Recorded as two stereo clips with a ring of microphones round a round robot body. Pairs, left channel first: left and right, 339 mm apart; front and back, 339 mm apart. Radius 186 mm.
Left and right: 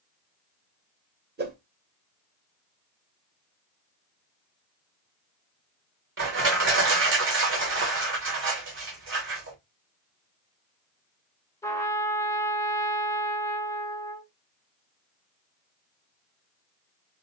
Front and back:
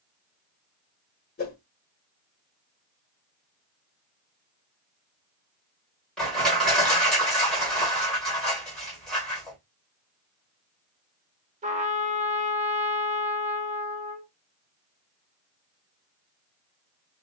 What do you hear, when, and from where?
1.4 s a whoosh: 50° right, 1.2 m
6.2 s crushing: 85° right, 1.7 m
11.6 s a trumpet: 155° left, 0.6 m